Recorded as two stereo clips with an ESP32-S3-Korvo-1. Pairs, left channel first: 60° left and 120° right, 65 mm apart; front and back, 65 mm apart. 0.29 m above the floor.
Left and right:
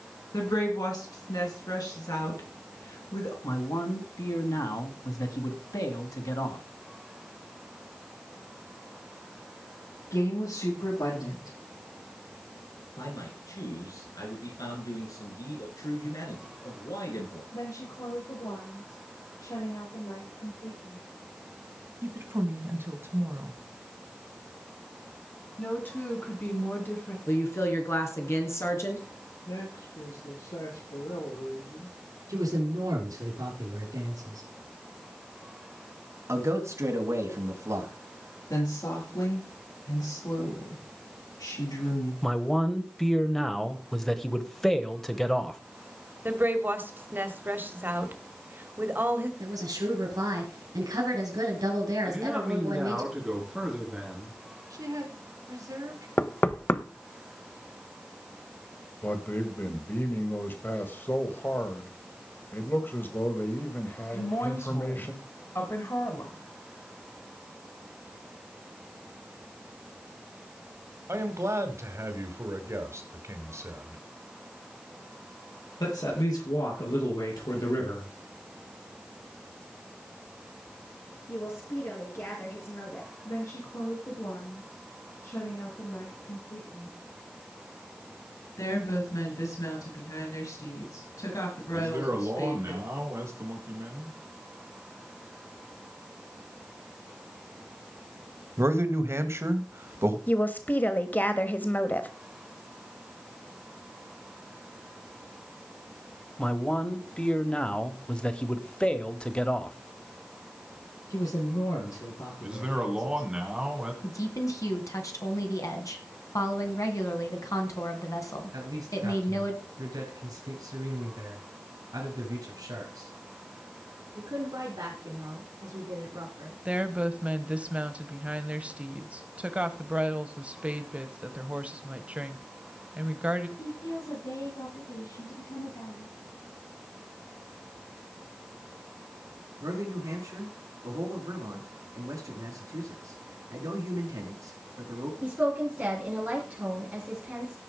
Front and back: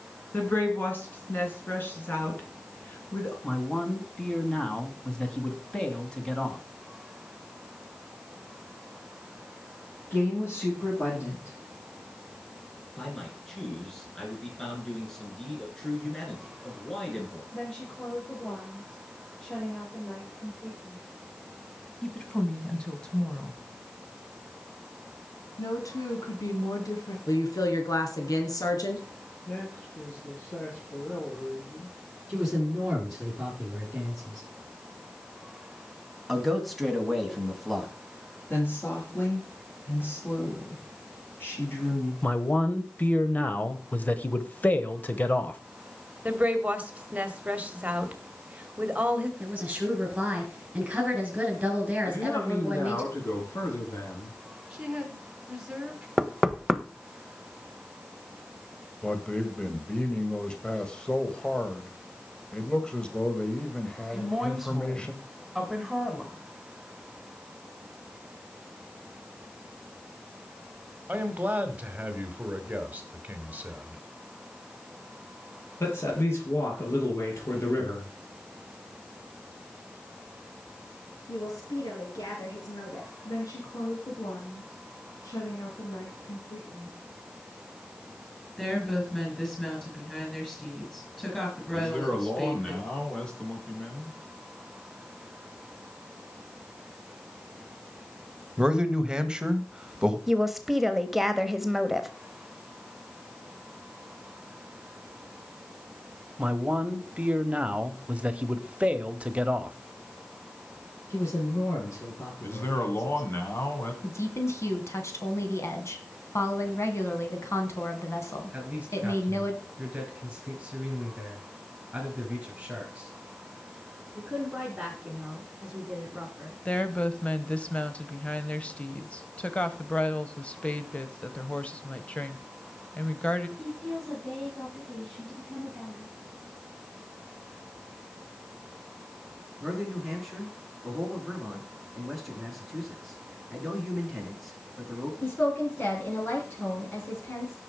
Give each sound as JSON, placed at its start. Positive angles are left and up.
{"t": 0.3, "sound": "a woman speaking", "azimuth_deg": 55, "distance_m": 4.0}
{"t": 3.4, "sound": "a man speaking", "azimuth_deg": 75, "distance_m": 2.0}
{"t": 10.1, "sound": "a woman speaking", "azimuth_deg": 55, "distance_m": 10.0}
{"t": 13.0, "sound": "a man speaking", "azimuth_deg": 80, "distance_m": 10.0}
{"t": 17.5, "sound": "a woman speaking", "azimuth_deg": 70, "distance_m": 8.5}
{"t": 22.0, "sound": "a woman speaking", "azimuth_deg": -75, "distance_m": 2.0}
{"t": 25.6, "sound": "a woman speaking", "azimuth_deg": 5, "distance_m": 3.0}
{"t": 27.3, "sound": "a woman speaking", "azimuth_deg": 15, "distance_m": 3.0}
{"t": 29.5, "sound": "a man speaking", "azimuth_deg": 55, "distance_m": 9.5}
{"t": 32.3, "sound": "a man speaking", "azimuth_deg": -95, "distance_m": 4.0}
{"t": 36.3, "sound": "a man speaking", "azimuth_deg": -90, "distance_m": 2.5}
{"t": 38.5, "sound": "a woman speaking", "azimuth_deg": 55, "distance_m": 7.5}
{"t": 42.2, "sound": "a man speaking", "azimuth_deg": -20, "distance_m": 1.1}
{"t": 46.2, "sound": "a woman speaking", "azimuth_deg": -135, "distance_m": 1.7}
{"t": 49.4, "sound": "a woman speaking", "azimuth_deg": -110, "distance_m": 4.5}
{"t": 52.0, "sound": "a man speaking", "azimuth_deg": -35, "distance_m": 5.0}
{"t": 54.7, "sound": "a woman speaking", "azimuth_deg": -100, "distance_m": 4.0}
{"t": 56.2, "sound": "knocking", "azimuth_deg": 95, "distance_m": 0.8}
{"t": 59.0, "sound": "a man speaking", "azimuth_deg": 60, "distance_m": 1.6}
{"t": 64.1, "sound": "a woman speaking", "azimuth_deg": 95, "distance_m": 2.5}
{"t": 71.1, "sound": "a man speaking", "azimuth_deg": -125, "distance_m": 2.0}
{"t": 75.8, "sound": "a man speaking", "azimuth_deg": 45, "distance_m": 5.0}
{"t": 81.3, "sound": "a woman speaking", "azimuth_deg": 15, "distance_m": 5.0}
{"t": 83.2, "sound": "a woman speaking", "azimuth_deg": 25, "distance_m": 3.0}
{"t": 88.6, "sound": "a woman speaking", "azimuth_deg": 80, "distance_m": 6.0}
{"t": 91.7, "sound": "a man speaking", "azimuth_deg": -75, "distance_m": 4.5}
{"t": 98.6, "sound": "a man speaking", "azimuth_deg": -110, "distance_m": 1.2}
{"t": 100.3, "sound": "a woman speaking", "azimuth_deg": 100, "distance_m": 1.2}
{"t": 106.4, "sound": "a man speaking", "azimuth_deg": 125, "distance_m": 1.2}
{"t": 111.1, "sound": "a man speaking", "azimuth_deg": 40, "distance_m": 5.0}
{"t": 112.4, "sound": "a man speaking", "azimuth_deg": -45, "distance_m": 3.0}
{"t": 114.0, "sound": "a woman speaking", "azimuth_deg": 35, "distance_m": 2.5}
{"t": 118.5, "sound": "a man speaking", "azimuth_deg": -110, "distance_m": 4.5}
{"t": 124.2, "sound": "a woman speaking", "azimuth_deg": -100, "distance_m": 4.0}
{"t": 126.7, "sound": "a woman speaking", "azimuth_deg": -60, "distance_m": 1.2}
{"t": 133.6, "sound": "a woman speaking", "azimuth_deg": 75, "distance_m": 8.5}
{"t": 139.6, "sound": "a man speaking", "azimuth_deg": -90, "distance_m": 4.5}
{"t": 145.2, "sound": "a woman speaking", "azimuth_deg": -55, "distance_m": 5.0}